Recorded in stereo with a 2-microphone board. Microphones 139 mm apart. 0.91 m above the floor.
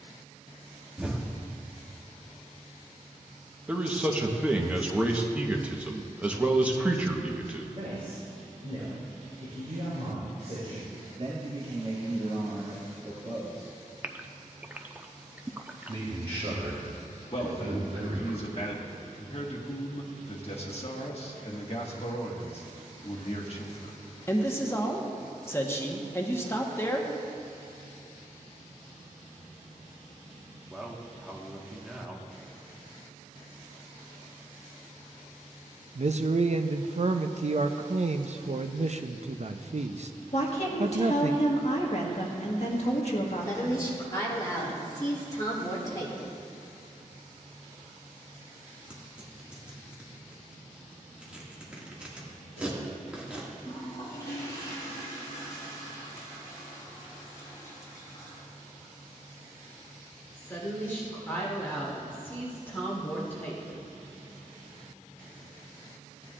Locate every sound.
1.0 s an explosion: 5° right (ahead or behind), 0.9 m
3.7 s a man speaking: 10° right (ahead or behind), 0.8 m
7.8 s a man speaking: 45° right (ahead or behind), 4 m
11.2 s a man speaking: 45° right (ahead or behind), 2 m
14.0 s a gasp: 10° right (ahead or behind), 0.5 m
15.9 s a man speaking: 50° right (ahead or behind), 1.6 m
17.3 s a man speaking: 50° left (ahead or behind), 1.2 m
24.3 s a man speaking: 20° left (ahead or behind), 1.0 m
30.7 s a man speaking: 5° right (ahead or behind), 1.3 m
36.0 s a man speaking: 55° right (ahead or behind), 0.5 m
40.3 s a woman speaking: 55° left (ahead or behind), 1.5 m
43.5 s a woman speaking: 25° left (ahead or behind), 2.5 m
48.9 s tearing paper: 10° right (ahead or behind), 1.8 m
53.6 s a toilet flushing: 25° left (ahead or behind), 3.5 m
60.4 s a woman speaking: 15° left (ahead or behind), 3 m